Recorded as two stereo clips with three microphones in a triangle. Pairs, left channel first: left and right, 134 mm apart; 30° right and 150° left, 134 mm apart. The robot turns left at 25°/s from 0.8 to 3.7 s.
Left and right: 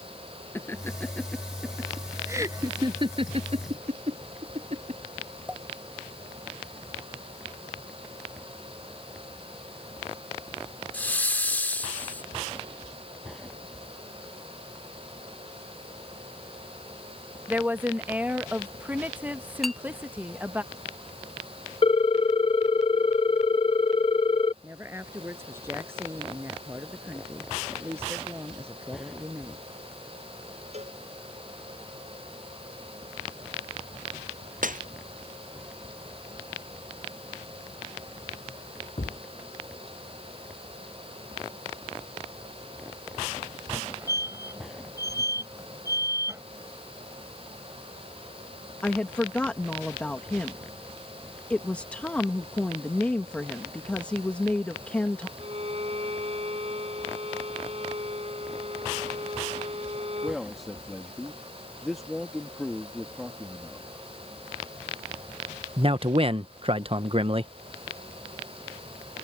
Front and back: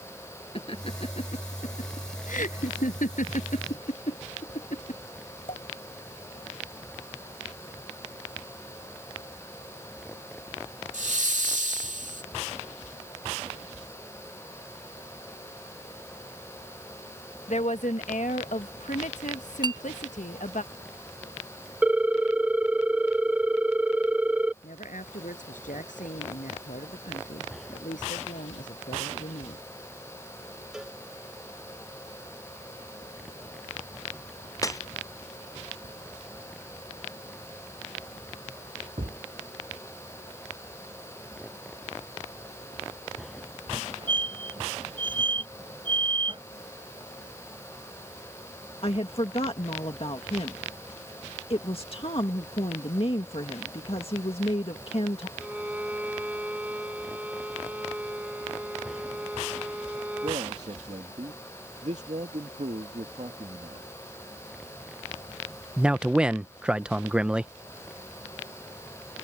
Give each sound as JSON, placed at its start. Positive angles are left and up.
{"t": 0.6, "sound": "laughter", "azimuth_deg": 15}
{"t": 5.5, "sound": "a pop", "azimuth_deg": -15}
{"t": 10.9, "sound": "a hiss", "azimuth_deg": 165}
{"t": 17.5, "sound": "a woman speaking", "azimuth_deg": -15}
{"t": 19.6, "sound": "a clink", "azimuth_deg": 175}
{"t": 21.8, "sound": "a ringtone", "azimuth_deg": 75}
{"t": 24.6, "sound": "a woman speaking", "azimuth_deg": -20}
{"t": 30.7, "sound": "a cowbell", "azimuth_deg": -125}
{"t": 34.6, "sound": "breaking glass", "azimuth_deg": -95}
{"t": 39.0, "sound": "a thud", "azimuth_deg": 125}
{"t": 43.7, "sound": "a fire alarm", "azimuth_deg": -160}
{"t": 48.8, "sound": "a woman speaking", "azimuth_deg": 10}
{"t": 55.4, "sound": "a violin", "azimuth_deg": -130}
{"t": 60.2, "sound": "a man speaking", "azimuth_deg": 180}
{"t": 65.8, "sound": "a man speaking", "azimuth_deg": -130}